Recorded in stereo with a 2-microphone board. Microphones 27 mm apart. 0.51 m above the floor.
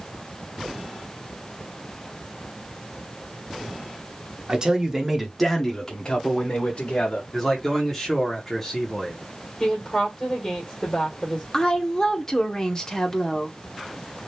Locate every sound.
4.5 s a man speaking: 35° right (ahead or behind), 1.0 m; by 7.2 s 55° left (ahead or behind), 1.5 m
7.3 s a man speaking: 10° left (ahead or behind), 1.1 m
9.6 s a woman speaking: 20° left (ahead or behind), 1.6 m
11.5 s a woman speaking: 25° left (ahead or behind), 0.9 m